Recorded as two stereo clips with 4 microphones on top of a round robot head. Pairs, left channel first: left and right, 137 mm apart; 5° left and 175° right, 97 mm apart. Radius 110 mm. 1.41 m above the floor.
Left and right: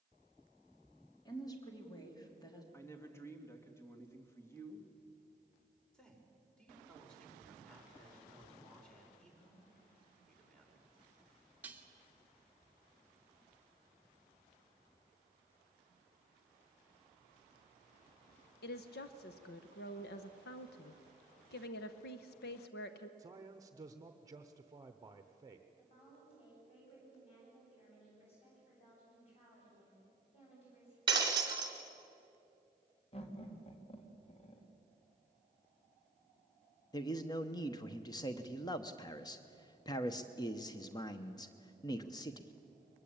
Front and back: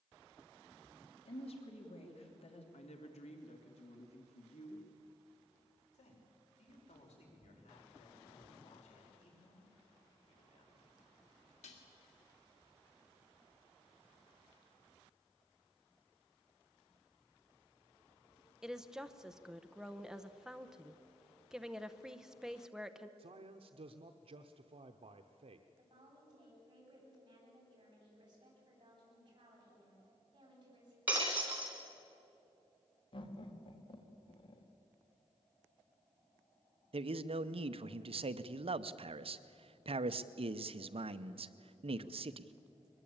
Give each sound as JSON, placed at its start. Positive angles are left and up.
{"t": 1.2, "sound": "a woman speaking", "azimuth_deg": 25, "distance_m": 3.5}
{"t": 2.7, "sound": "a woman speaking", "azimuth_deg": 20, "distance_m": 2.5}
{"t": 5.9, "sound": "a man speaking", "azimuth_deg": 5, "distance_m": 5.0}
{"t": 11.6, "sound": "dishes clattering", "azimuth_deg": -10, "distance_m": 1.6}
{"t": 18.6, "sound": "a woman speaking", "azimuth_deg": 100, "distance_m": 0.8}
{"t": 23.2, "sound": "a man speaking", "azimuth_deg": -155, "distance_m": 0.8}
{"t": 25.8, "sound": "a woman speaking", "azimuth_deg": 145, "distance_m": 10.0}
{"t": 31.1, "sound": "breaking glass", "azimuth_deg": -105, "distance_m": 1.4}
{"t": 33.1, "sound": "laughter", "azimuth_deg": 45, "distance_m": 2.5}
{"t": 36.9, "sound": "a man speaking", "azimuth_deg": 155, "distance_m": 0.8}